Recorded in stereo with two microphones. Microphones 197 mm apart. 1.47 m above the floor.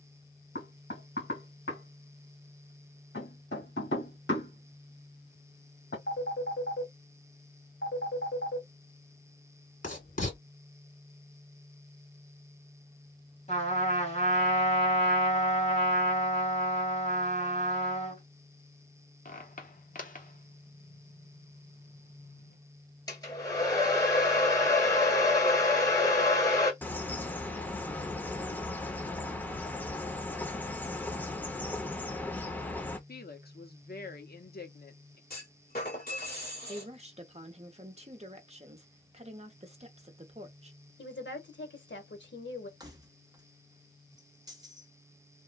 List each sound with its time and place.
0.6 s knocking: 85° left, 1.8 m
6.1 s a phone ringing: 75° left (ahead or behind), 1.8 m
9.8 s writing: 45° left (ahead or behind), 2.5 m
13.5 s a trumpet: 35° left (ahead or behind), 1.7 m
19.2 s a squeak: 45° left (ahead or behind), 0.8 m
23.1 s a hair dryer: 20° left (ahead or behind), 1.8 m
26.8 s a bird: 10° left (ahead or behind), 0.6 m
33.1 s a woman speaking: 55° left (ahead or behind), 0.7 m
35.3 s a clunk: 50° left (ahead or behind), 1.9 m
36.7 s a woman speaking: 35° right (ahead or behind), 0.7 m
41.0 s a woman speaking: 70° left (ahead or behind), 0.9 m
42.8 s keys jangling: 20° right (ahead or behind), 0.8 m